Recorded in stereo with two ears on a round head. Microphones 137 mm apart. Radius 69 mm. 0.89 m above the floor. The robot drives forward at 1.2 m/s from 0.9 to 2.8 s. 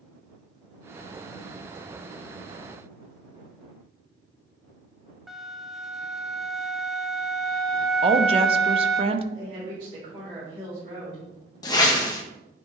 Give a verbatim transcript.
All Jasper's friend. They had reached the corner of Hills Road.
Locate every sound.
5.3 s a flute: centre (ahead or behind), 0.7 m
8.0 s a woman speaking: 40° right (ahead or behind), 0.7 m
9.3 s a woman speaking: 35° right (ahead or behind), 3.5 m
11.6 s a whoosh: 25° left (ahead or behind), 1.1 m